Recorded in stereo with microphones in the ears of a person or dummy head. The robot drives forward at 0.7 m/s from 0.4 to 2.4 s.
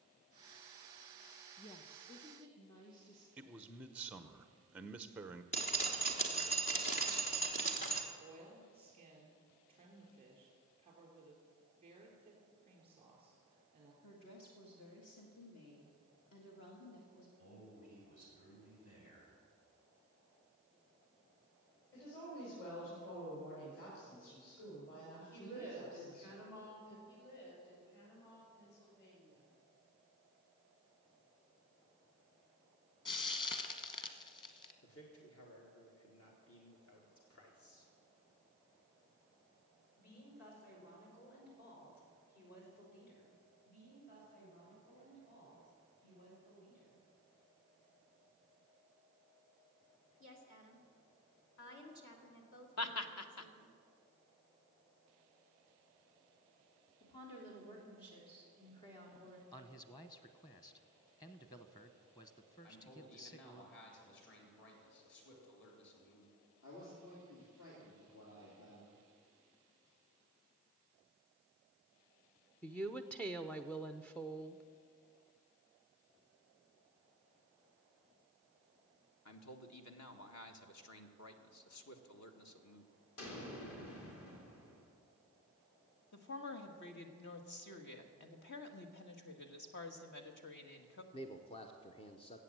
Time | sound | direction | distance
1.6 | a woman speaking | 30° left (ahead or behind) | 0.7 m
3.4 | a man speaking | 15° right (ahead or behind) | 0.7 m
5.5 | dripping | 30° left (ahead or behind) | 1.2 m
8.2 | a woman speaking | 40° right (ahead or behind) | 3.5 m
14.0 | a woman speaking | 80° left | 1.5 m
17.4 | a man speaking | 40° left (ahead or behind) | 6 m
21.9 | a woman speaking | 60° left (ahead or behind) | 4.5 m
25.3 | a woman speaking | 80° left | 5.5 m
27.1 | a woman speaking | 70° left (ahead or behind) | 7 m
33.0 | frying | 25° left (ahead or behind) | 1.0 m
34.8 | a man speaking | 65° left (ahead or behind) | 1.5 m
40.0 | a woman speaking | 85° left | 5 m
43.6 | a woman speaking | 55° left (ahead or behind) | 5 m
50.2 | a woman speaking | 65° left (ahead or behind) | 2.5 m
52.8 | laughter | 85° left | 1.0 m
57.0 | a woman speaking | 25° left (ahead or behind) | 3.5 m
59.5 | a man speaking | 20° left (ahead or behind) | 0.8 m
62.6 | a man speaking | 60° left (ahead or behind) | 3.5 m
66.6 | a man speaking | 75° left (ahead or behind) | 2.5 m
72.6 | a woman speaking | centre (ahead or behind) | 0.6 m
79.2 | a man speaking | 75° left (ahead or behind) | 1.3 m
83.2 | an explosion | 80° left | 2.5 m
86.1 | a woman speaking | 60° left (ahead or behind) | 1.4 m
91.1 | a man speaking | 20° left (ahead or behind) | 0.7 m